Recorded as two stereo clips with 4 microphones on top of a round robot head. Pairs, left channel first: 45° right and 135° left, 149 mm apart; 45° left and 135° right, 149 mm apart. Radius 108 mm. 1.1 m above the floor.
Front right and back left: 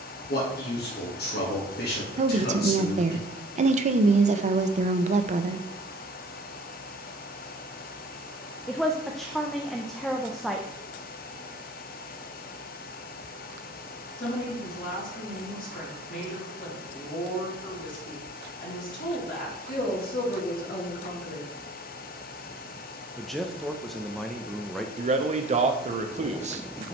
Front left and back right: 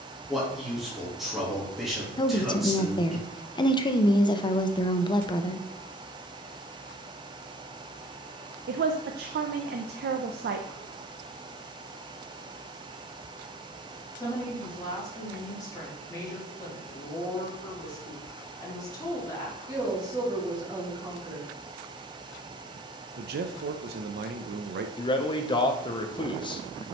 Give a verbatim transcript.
What useful trouble Bishop Toby took me up Tusu? there, and they treated me as if I was their own blood brother. It was a charming and terrible sight. Somebody with his last remaining strength, Major Flint, roared for whiskey, and was told that still Silver was unconquered. But Jeff Thorpe was in the mining room right. He readily doffed the recluse,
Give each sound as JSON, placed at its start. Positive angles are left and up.
{"t": 0.3, "sound": "a man speaking", "azimuth_deg": -45, "distance_m": 1.7}
{"t": 2.2, "sound": "a woman speaking", "azimuth_deg": 105, "distance_m": 0.7}
{"t": 8.7, "sound": "a woman speaking", "azimuth_deg": -135, "distance_m": 0.6}
{"t": 14.2, "sound": "a woman speaking", "azimuth_deg": -20, "distance_m": 3.5}
{"t": 19.7, "sound": "a woman speaking", "azimuth_deg": -65, "distance_m": 2.5}
{"t": 23.2, "sound": "a man speaking", "azimuth_deg": -135, "distance_m": 0.6}
{"t": 25.0, "sound": "a man speaking", "azimuth_deg": 100, "distance_m": 1.0}